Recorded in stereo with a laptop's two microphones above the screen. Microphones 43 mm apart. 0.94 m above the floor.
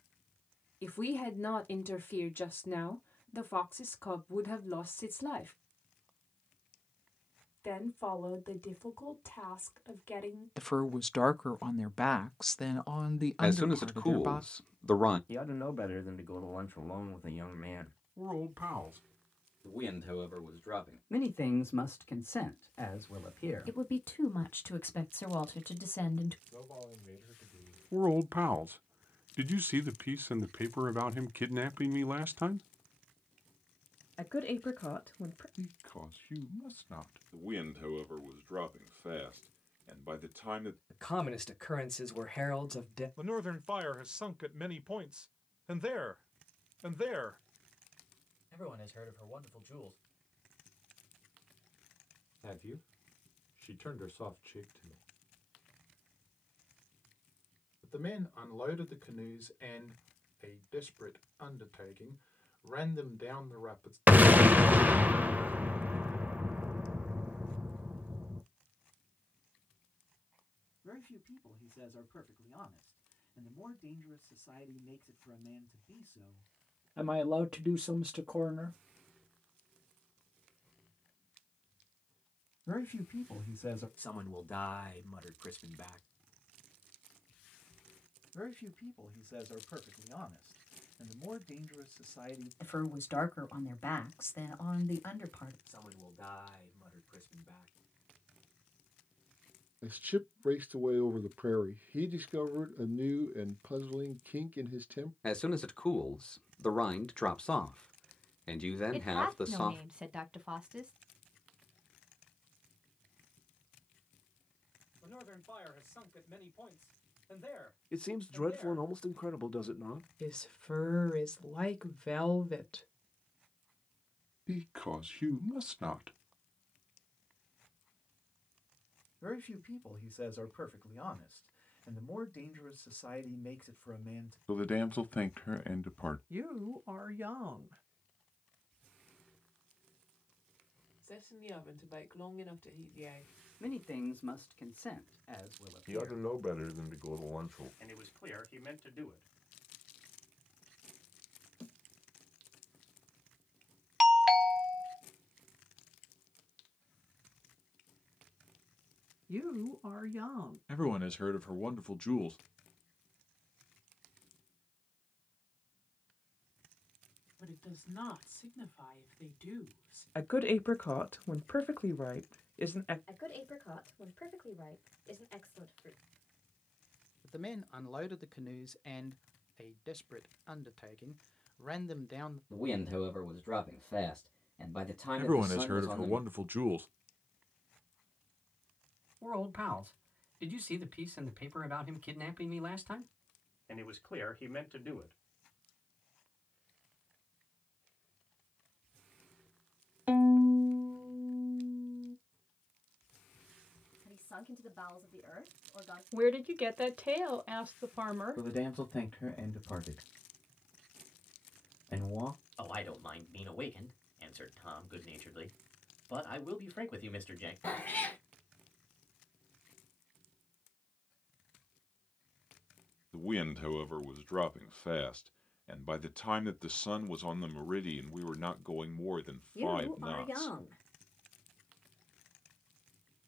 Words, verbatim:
If we had not interfered just now, the fox's cub would have lost its life. Then followed the difficult task of getting... The fur was darker on their backs than on the underpart. As soon as it cools, the run. He ought to know better than to go to lunch alone with a young man. We're old pals. The wind, however, was dropping. Many things must consent, as will appear. It would be too much to expect Sir Walter to descend into... We're old pals. Did you see the piece in the paper about him kidnapping me last time? A good apricot when... Because you must not. The wind, however, was dropping fast, and by the time that... The commonest occurrences were heralds of death. The northern fire has sunk at many points, and there, and there... Everyone has heard of her wonderful jewels. Have you? She turned her soft cheek to me. But the men unloaded the canoes and, a desperate undertaking, ran them down the rapids. Very few people, he says, are perfectly honest, and the more dangerous society makes it for a man to be so... Am I allowed to do so, Mister Coroner? Very few people, he says, are... Someone will die, muttered Crispin back. Very few people, he says, are perfectly honest, and the more dangerous society... The fur was darker on their backs than on the underpart. Someone will die, muttered Crispin back. As Chip raced away over the prairie, he discovered a new and puzzling kink in his temper. As soon as it cools, the rind drops off, and you then it have the no soft... It has no name, said Doctor Faustus. The northern fire has sunk at many points, and there... It seems and dreadful there. And almost incredible, does it not? His fur is like velvet. Because you must not. Very few people, he says, are perfectly honest, and the more dangerous society makes it for a man to... So the damsel thanked her and departed. You are young. Set in the oven to bake long enough to heat the egg. Many things must consent, as will appear. He ought to know better than to go to lunch. And it was clear he meant to do it. You are young. Everyone has heard of her wonderful jewels. But it does not signify if they do. A good apricot, when perfectly ripe, is an... A good apricot, when perfectly ripe, is an excellent fruit. The men unloaded the canoes and, a desperate undertaking, ran them down... The wind, however, was dropping fast, and by the time... Everyone has heard of her wonderful jewels. We're old pals. Did you see the piece in the paper about him kidnapping me last time? And it was clear he meant to do it. Had he sunk into the bowels of the earth, or gone... Where did you get that tale? Asked the farmer. So the damsel thanked her and departed. And walked... Oh, I don't mind being awakened, answered Tom good-naturedly. But I will be frank with you, Mister Jack. The wind, however, was dropping fast, and by the time that the sun was on the meridian, we were not going more than five knots. You are young.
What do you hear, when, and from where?
0.8 s a woman speaking: 60° left (ahead or behind), 1.4 m
7.6 s a woman speaking: 65° left (ahead or behind), 2.5 m
10.6 s a woman speaking: 10° left (ahead or behind), 0.6 m
13.4 s a man speaking: 25° left (ahead or behind), 0.8 m
15.3 s a man speaking: 60° left (ahead or behind), 1.1 m
18.2 s a man speaking: 55° right (ahead or behind), 1.9 m
19.6 s a man speaking: 70° left (ahead or behind), 2.5 m
21.1 s a man speaking: 75° left (ahead or behind), 1.1 m
23.7 s a woman speaking: 70° left (ahead or behind), 1.3 m
26.5 s a man speaking: 40° left (ahead or behind), 3 m
27.9 s a man speaking: 55° right (ahead or behind), 0.5 m
34.2 s a woman speaking: 45° left (ahead or behind), 0.8 m
35.6 s a man speaking: 50° left (ahead or behind), 0.7 m
37.3 s a man speaking: 50° right (ahead or behind), 1.5 m
40.9 s a man speaking: 15° left (ahead or behind), 0.9 m
43.2 s a man speaking: 20° right (ahead or behind), 0.5 m
48.5 s a man speaking: 60° left (ahead or behind), 3 m
52.4 s a man speaking: 70° left (ahead or behind), 2.5 m
57.8 s a man speaking: 55° left (ahead or behind), 2 m
64.1 s an explosion: 45° right (ahead or behind), 0.8 m
70.8 s a man speaking: 65° left (ahead or behind), 2.5 m
77.0 s a man speaking: 20° right (ahead or behind), 1.0 m
82.7 s a man speaking: 70° left (ahead or behind), 1.5 m
84.0 s a man speaking: 45° left (ahead or behind), 1.0 m
88.3 s a man speaking: 30° left (ahead or behind), 1.4 m
92.6 s a woman speaking: 80° left, 1.5 m
95.7 s a man speaking: 45° left (ahead or behind), 2 m
99.8 s a man speaking: 45° right (ahead or behind), 0.8 m
105.2 s a man speaking: 25° left (ahead or behind), 0.7 m
108.9 s a woman speaking: 25° right (ahead or behind), 0.8 m
115.0 s a man speaking: 60° left (ahead or behind), 2.5 m
117.9 s a man speaking: 25° left (ahead or behind), 0.6 m
120.2 s a woman speaking: 20° left (ahead or behind), 1.1 m
124.5 s a man speaking: 20° right (ahead or behind), 1.2 m
129.2 s a man speaking: 45° left (ahead or behind), 1.5 m
134.5 s a man speaking: 40° left (ahead or behind), 0.7 m
136.3 s a woman speaking: 55° right (ahead or behind), 0.8 m
141.0 s a woman speaking: 50° left (ahead or behind), 2.5 m
143.6 s a man speaking: 45° left (ahead or behind), 1.3 m
145.9 s a man speaking: centre (ahead or behind), 0.7 m
147.8 s a man speaking: 50° left (ahead or behind), 2.5 m
151.6 s a snare drum: 35° left (ahead or behind), 2.5 m
154.0 s a doorbell: 5° right (ahead or behind), 0.6 m
159.3 s a woman speaking: 55° right (ahead or behind), 1.4 m
160.7 s a man speaking: 25° left (ahead or behind), 0.7 m
167.4 s a woman speaking: 50° left (ahead or behind), 2.5 m
170.2 s a woman speaking: 50° left (ahead or behind), 0.7 m
173.1 s a woman speaking: 55° left (ahead or behind), 2 m
177.2 s a man speaking: 15° left (ahead or behind), 0.5 m
182.5 s a man speaking: 20° left (ahead or behind), 1.3 m
185.2 s a man speaking: 55° right (ahead or behind), 0.6 m
189.2 s a man speaking: 45° right (ahead or behind), 1.8 m
193.7 s a man speaking: 40° left (ahead or behind), 2.5 m
200.1 s a violin: 40° right (ahead or behind), 0.6 m
204.1 s a woman speaking: 30° left (ahead or behind), 1.7 m
206.1 s a woman speaking: 35° right (ahead or behind), 1.0 m
208.4 s a man speaking: 30° left (ahead or behind), 1.1 m
212.6 s a man speaking: 40° left (ahead or behind), 1.7 m
217.6 s a cat meowing: 50° left (ahead or behind), 2.0 m
223.1 s a man speaking: 30° left (ahead or behind), 0.6 m
229.6 s a woman speaking: 65° left (ahead or behind), 1.5 m